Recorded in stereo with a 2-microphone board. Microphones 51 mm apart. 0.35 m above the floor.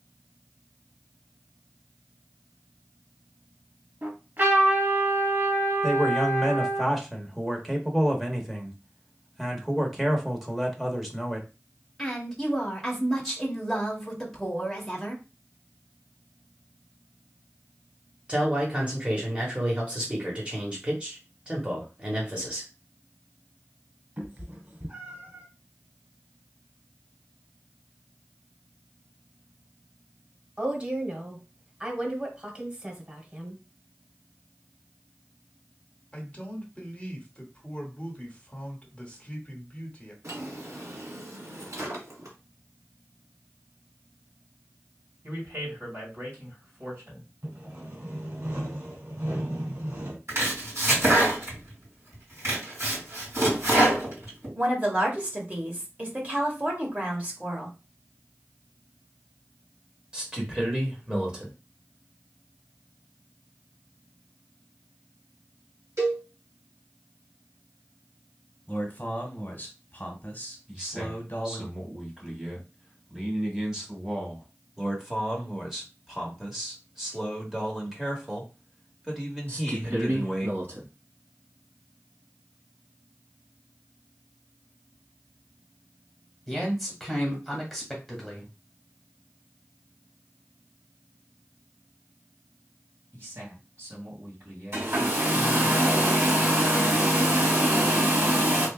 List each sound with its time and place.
4.0 s a trumpet: 40° right (ahead or behind), 1.5 m
5.8 s a man speaking: 5° right (ahead or behind), 0.8 m
12.0 s a woman speaking: centre (ahead or behind), 1.4 m
18.3 s a man speaking: 20° right (ahead or behind), 1.3 m
24.2 s a cat meowing: 35° right (ahead or behind), 1.2 m
30.6 s a woman speaking: 20° right (ahead or behind), 1.4 m
36.1 s a man speaking: 20° left (ahead or behind), 1.1 m
40.2 s a drawer: 75° right (ahead or behind), 1.5 m
45.2 s a man speaking: 55° right (ahead or behind), 3 m
47.4 s sawing: 55° right (ahead or behind), 2 m
50.3 s chopping: 60° right (ahead or behind), 3 m
54.5 s a woman speaking: 30° right (ahead or behind), 1.3 m
60.1 s a man speaking: 15° right (ahead or behind), 1.4 m
66.0 s a cowbell: 70° right (ahead or behind), 2.5 m
68.7 s a man speaking: 35° left (ahead or behind), 1.6 m
70.7 s a man speaking: 15° right (ahead or behind), 2.0 m
74.8 s a man speaking: 5° right (ahead or behind), 1.2 m
79.5 s a man speaking: 50° right (ahead or behind), 3 m
86.5 s a man speaking: centre (ahead or behind), 1.5 m
93.1 s a man speaking: 50° right (ahead or behind), 3 m
94.7 s a hair dryer: 50° right (ahead or behind), 1.6 m